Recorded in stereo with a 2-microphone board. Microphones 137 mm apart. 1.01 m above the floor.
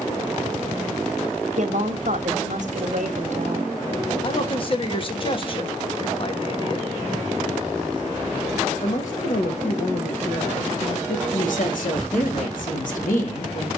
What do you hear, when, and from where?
1.6 s a woman speaking: 65° right (ahead or behind), 1.4 m
4.2 s a man speaking: 40° left (ahead or behind), 1.5 m
8.8 s a woman speaking: 60° left (ahead or behind), 1.4 m
11.3 s a woman speaking: 75° left (ahead or behind), 2.5 m